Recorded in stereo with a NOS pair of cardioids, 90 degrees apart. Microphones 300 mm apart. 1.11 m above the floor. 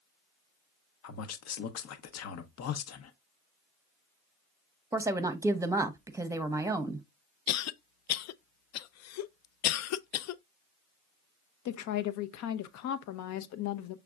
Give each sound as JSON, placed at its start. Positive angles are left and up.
{"t": 1.0, "sound": "a man speaking", "azimuth_deg": 60, "distance_m": 0.9}
{"t": 4.9, "sound": "a woman speaking", "azimuth_deg": -10, "distance_m": 0.8}
{"t": 7.5, "sound": "a cough", "azimuth_deg": 60, "distance_m": 0.5}
{"t": 11.7, "sound": "a woman speaking", "azimuth_deg": 65, "distance_m": 0.7}